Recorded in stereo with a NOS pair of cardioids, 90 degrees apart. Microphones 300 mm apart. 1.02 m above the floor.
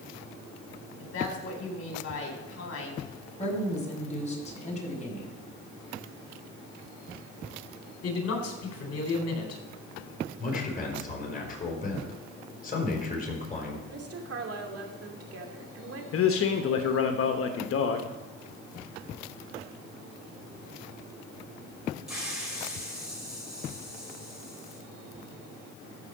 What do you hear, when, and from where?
1.0 s a woman speaking: 55° left, 4.5 m
3.4 s a woman speaking: 25° left, 6 m
8.0 s a man speaking: 55° left, 4 m
10.4 s a man speaking: 30° left, 5 m
13.9 s a woman speaking: 55° right, 2.5 m
16.1 s a man speaking: 55° left, 1.1 m
22.1 s a hiss: straight ahead, 4.5 m